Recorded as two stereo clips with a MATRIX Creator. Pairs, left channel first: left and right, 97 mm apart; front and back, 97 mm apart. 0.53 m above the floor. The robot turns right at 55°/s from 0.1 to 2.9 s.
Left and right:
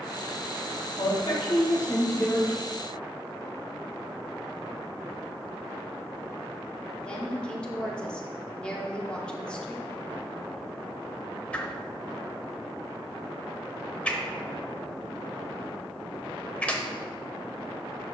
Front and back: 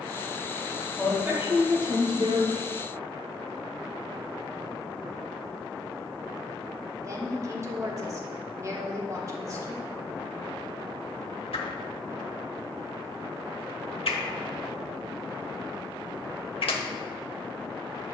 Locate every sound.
1.0 s a woman speaking: 95° left, 2 m; by 2.7 s 170° right, 2 m
7.0 s a woman speaking: 160° left, 1.2 m
11.5 s a whoosh: 10° left, 0.8 m